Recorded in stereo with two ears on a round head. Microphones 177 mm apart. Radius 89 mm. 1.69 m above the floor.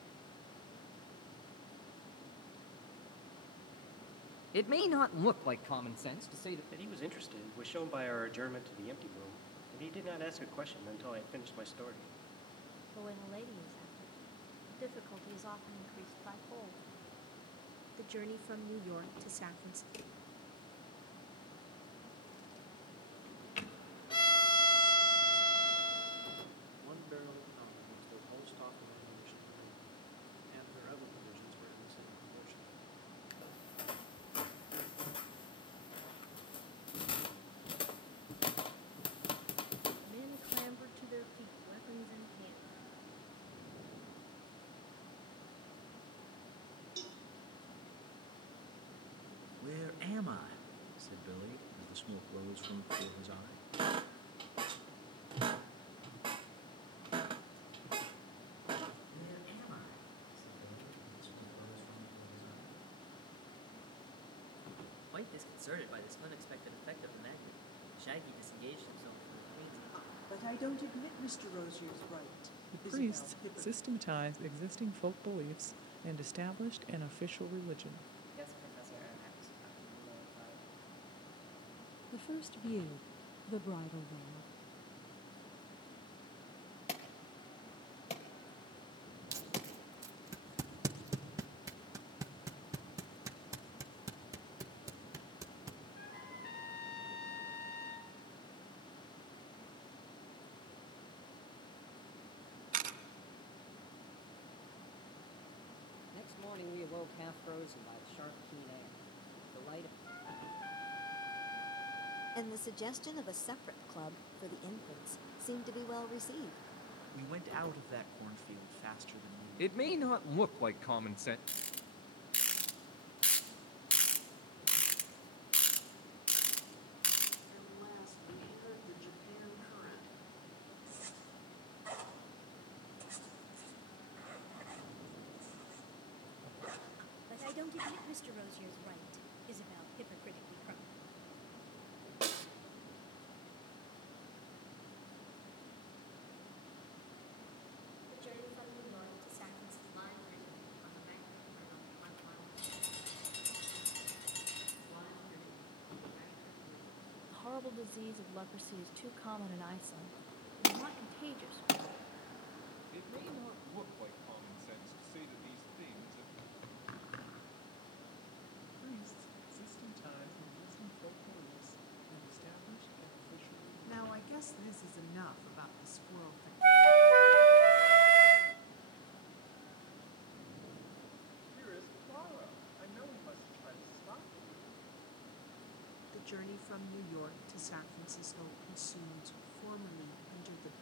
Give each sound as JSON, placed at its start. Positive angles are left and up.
{"t": 4.5, "sound": "a man speaking", "side_deg": 60, "distance_m": 0.6}
{"t": 6.7, "sound": "a man speaking", "side_deg": 0, "distance_m": 2.5}
{"t": 12.9, "sound": "a woman speaking", "side_deg": 0, "distance_m": 1.5}
{"t": 18.0, "sound": "a woman speaking", "side_deg": -50, "distance_m": 0.8}
{"t": 19.9, "sound": "a drawer", "side_deg": 35, "distance_m": 1.2}
{"t": 24.1, "sound": "a violin", "side_deg": 25, "distance_m": 1.4}
{"t": 26.8, "sound": "a man speaking", "side_deg": -70, "distance_m": 3.0}
{"t": 33.3, "sound": "a squeak", "side_deg": 25, "distance_m": 0.6}
{"t": 40.0, "sound": "a woman speaking", "side_deg": -55, "distance_m": 2.5}
{"t": 47.0, "sound": "a cowbell", "side_deg": -20, "distance_m": 1.7}
{"t": 49.6, "sound": "a man speaking", "side_deg": -65, "distance_m": 2.0}
{"t": 52.6, "sound": "a squeak", "side_deg": -25, "distance_m": 0.7}
{"t": 59.1, "sound": "a man speaking", "side_deg": 80, "distance_m": 8.5}
{"t": 65.1, "sound": "a man speaking", "side_deg": -70, "distance_m": 1.8}
{"t": 69.9, "sound": "a woman speaking", "side_deg": 20, "distance_m": 3.0}
{"t": 72.7, "sound": "a woman speaking", "side_deg": -40, "distance_m": 0.7}
{"t": 78.4, "sound": "a man speaking", "side_deg": 0, "distance_m": 4.5}
{"t": 82.1, "sound": "a woman speaking", "side_deg": 25, "distance_m": 0.6}
{"t": 86.9, "sound": "an alarm", "side_deg": 35, "distance_m": 2.5}
{"t": 89.3, "sound": "tape being pulled", "side_deg": -15, "distance_m": 1.8}
{"t": 96.0, "sound": "a trumpet", "side_deg": 60, "distance_m": 7.0}
{"t": 102.7, "sound": "a camera shutter", "side_deg": -40, "distance_m": 1.8}
{"t": 106.1, "sound": "a man speaking", "side_deg": 30, "distance_m": 1.2}
{"t": 110.0, "sound": "a trumpet", "side_deg": 15, "distance_m": 1.3}
{"t": 112.3, "sound": "a woman speaking", "side_deg": 20, "distance_m": 0.7}
{"t": 117.1, "sound": "a man speaking", "side_deg": -60, "distance_m": 1.2}
{"t": 119.6, "sound": "a man speaking", "side_deg": 50, "distance_m": 0.6}
{"t": 121.5, "sound": "a rattle", "side_deg": 5, "distance_m": 1.4}
{"t": 127.5, "sound": "a woman speaking", "side_deg": 75, "distance_m": 4.0}
{"t": 130.9, "sound": "a zipper", "side_deg": -10, "distance_m": 5.5}
{"t": 137.0, "sound": "a woman speaking", "side_deg": -40, "distance_m": 1.2}
{"t": 142.2, "sound": "a snare drum", "side_deg": -35, "distance_m": 1.9}
{"t": 148.1, "sound": "a woman speaking", "side_deg": 5, "distance_m": 8.5}
{"t": 149.9, "sound": "a woman speaking", "side_deg": 55, "distance_m": 9.5}
{"t": 152.6, "sound": "a bird", "side_deg": 35, "distance_m": 4.0}
{"t": 154.8, "sound": "a woman speaking", "side_deg": 50, "distance_m": 6.0}
{"t": 157.3, "sound": "a woman speaking", "side_deg": -10, "distance_m": 1.4}
{"t": 160.6, "sound": "an alarm", "side_deg": 55, "distance_m": 2.5}
{"t": 162.9, "sound": "a man speaking", "side_deg": -40, "distance_m": 2.5}
{"t": 166.4, "sound": "knocking", "side_deg": 55, "distance_m": 7.0}
{"t": 168.6, "sound": "a woman speaking", "side_deg": 40, "distance_m": 3.0}
{"t": 173.9, "sound": "a woman speaking", "side_deg": 80, "distance_m": 1.5}
{"t": 176.6, "sound": "a flute", "side_deg": -40, "distance_m": 0.6}
{"t": 181.5, "sound": "a woman speaking", "side_deg": 10, "distance_m": 3.5}
{"t": 186.1, "sound": "a woman speaking", "side_deg": 80, "distance_m": 1.2}